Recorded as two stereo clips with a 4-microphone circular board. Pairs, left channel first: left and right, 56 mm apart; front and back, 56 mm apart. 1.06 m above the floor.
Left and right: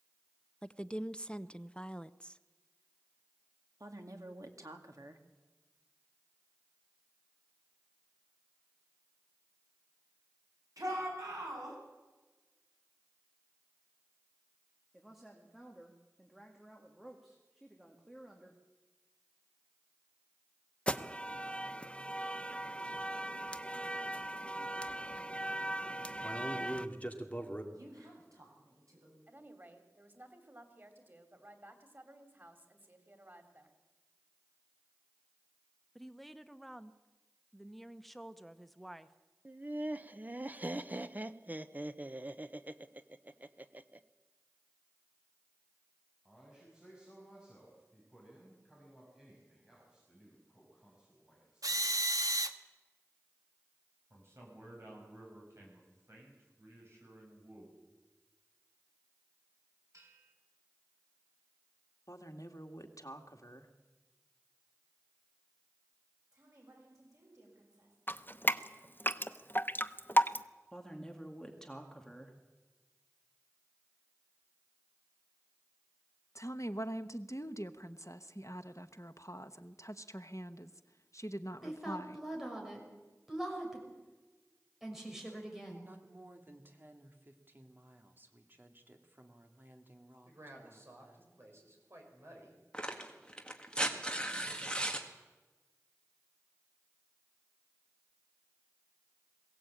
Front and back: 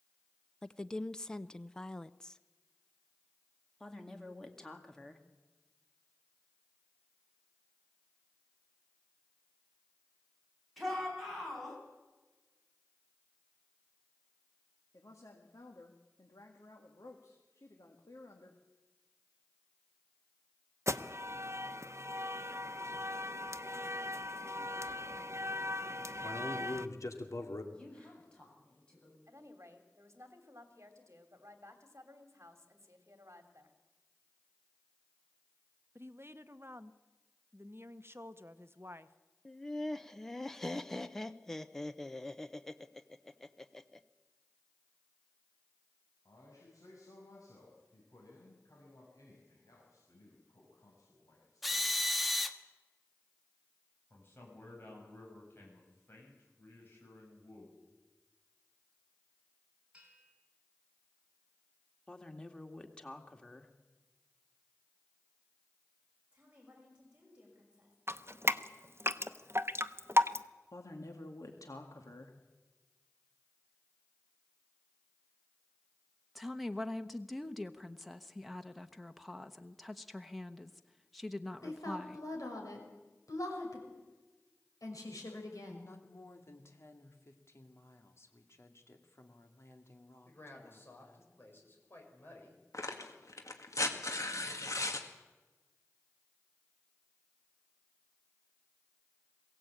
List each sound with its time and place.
0.6 s a woman speaking: 50° left, 0.6 m
3.8 s a woman speaking: 80° right, 2 m
10.8 s a shout: 90° right, 7.5 m
14.9 s a woman speaking: 5° right, 2 m
20.9 s an alarm: 160° left, 0.8 m
26.2 s a man speaking: 25° left, 2 m
27.7 s a woman speaking: 70° right, 7.5 m
29.3 s a woman speaking: 145° right, 2.5 m
36.0 s a woman speaking: 175° left, 0.9 m
39.5 s laughter: 75° right, 0.9 m
46.2 s a man speaking: 15° right, 6 m
51.6 s a drill: 90° right, 1.1 m
54.1 s a man speaking: 50° right, 8.5 m
59.9 s a bell: 110° right, 5 m
62.1 s a woman speaking: 75° left, 2 m
66.3 s a woman speaking: 110° right, 6 m
68.1 s dripping: 140° left, 0.7 m
70.7 s a woman speaking: 10° left, 2 m
76.3 s a woman speaking: 90° left, 0.9 m
81.6 s a woman speaking: 5° right, 6.5 m
85.8 s a woman speaking: 35° right, 2.5 m
90.2 s a man speaking: 50° right, 5.5 m
92.7 s tearing paper: 15° left, 2.0 m